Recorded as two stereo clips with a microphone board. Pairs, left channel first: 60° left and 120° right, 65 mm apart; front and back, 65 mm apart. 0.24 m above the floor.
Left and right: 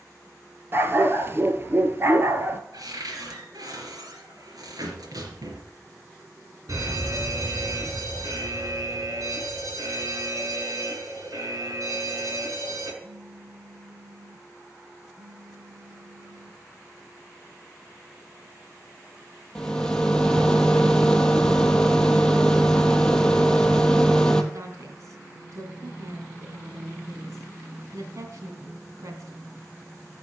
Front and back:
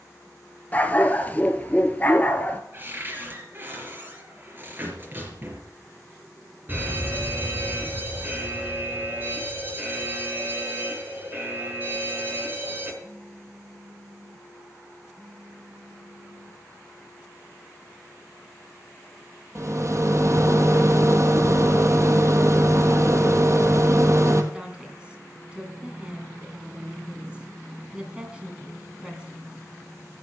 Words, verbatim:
Francis took the hand of the elderly priest and affectionately pressed it.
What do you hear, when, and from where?
0.7 s a dog barking: 65° right, 1.0 m
2.7 s a cupboard door: 125° right, 3.5 m
6.7 s a fire alarm: 125° right, 4.5 m
13.0 s a phone buzzing: 80° right, 2.5 m
19.6 s a rattle: 140° left, 1.3 m
24.5 s a woman speaking: 110° right, 2.5 m